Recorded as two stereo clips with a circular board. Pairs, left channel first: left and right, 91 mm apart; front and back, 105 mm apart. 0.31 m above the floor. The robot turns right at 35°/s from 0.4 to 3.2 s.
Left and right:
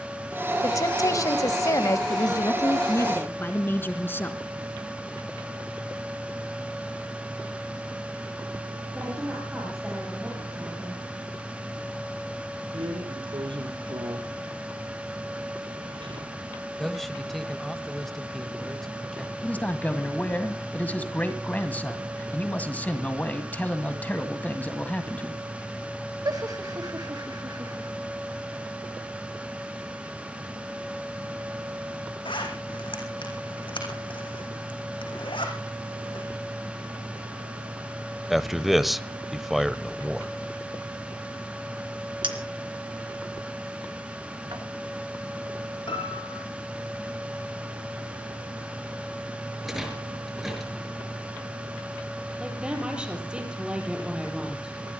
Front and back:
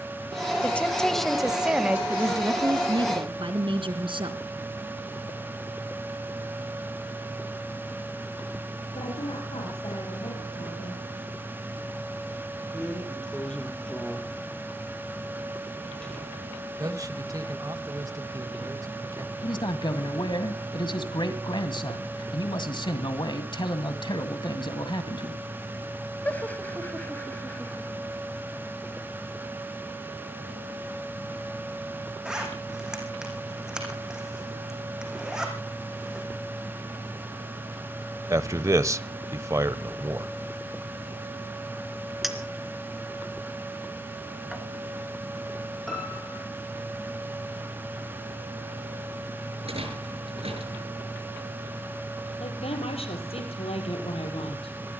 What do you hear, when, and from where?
0.6 s a woman speaking: 65° left, 1.4 m; by 2.0 s 115° left, 1.4 m
2.1 s a woman speaking: 115° left, 3 m; by 4.4 s 150° left, 3 m
8.9 s a woman speaking: 15° right, 7 m
12.7 s a drawer: 80° right, 4.5 m
16.8 s a man speaking: 175° left, 1.4 m
19.4 s a man speaking: 20° left, 2 m
26.2 s laughter: 70° right, 1.8 m
32.2 s a zipper: 95° left, 4.5 m
38.3 s a man speaking: straight behind, 1.0 m
42.2 s a clink: 90° right, 3 m
45.9 s a piano: 85° left, 6 m
49.6 s a rattle: straight behind, 6.5 m
52.4 s a woman speaking: 15° right, 7 m